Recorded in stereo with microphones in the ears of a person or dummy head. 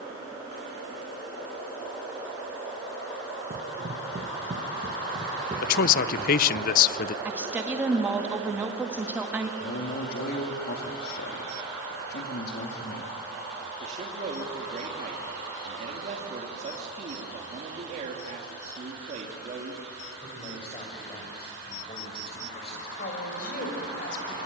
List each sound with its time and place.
3.5 s running footsteps: 45° right (ahead or behind), 3 m; by 6.6 s 10° right (ahead or behind), 4.5 m
5.6 s a man speaking: 50° left (ahead or behind), 0.6 m
7.2 s a woman speaking: 10° right (ahead or behind), 1.8 m
9.6 s a man speaking: 55° left (ahead or behind), 2.5 m
13.8 s a man speaking: 45° right (ahead or behind), 3 m
20.2 s a man speaking: 30° left (ahead or behind), 6 m
23.0 s a woman speaking: 50° left (ahead or behind), 6 m